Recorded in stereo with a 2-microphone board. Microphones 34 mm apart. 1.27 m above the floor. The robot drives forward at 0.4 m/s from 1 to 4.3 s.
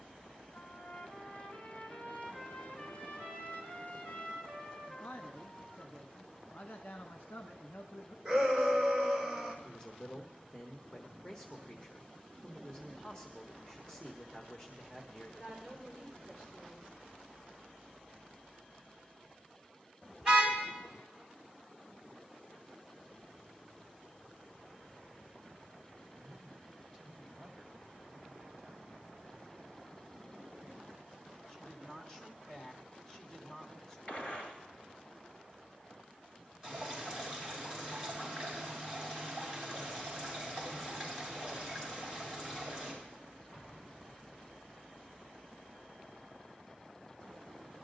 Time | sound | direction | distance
0.5 | a trumpet | 60° left (ahead or behind) | 2 m
4.9 | a man speaking | 70° left (ahead or behind) | 1.0 m
8.2 | a shout | 5° right (ahead or behind) | 5 m
9.7 | a man speaking | 20° left (ahead or behind) | 1.1 m
15.3 | a woman speaking | 10° left (ahead or behind) | 10 m
20.2 | a car horn | 15° right (ahead or behind) | 4.5 m
26.2 | a man speaking | 20° right (ahead or behind) | 3 m
31.5 | a woman speaking | 15° left (ahead or behind) | 2 m
34.1 | a gunshot | 35° left (ahead or behind) | 2 m
36.6 | dripping | 10° right (ahead or behind) | 8 m
43.5 | an explosion | 15° left (ahead or behind) | 6.5 m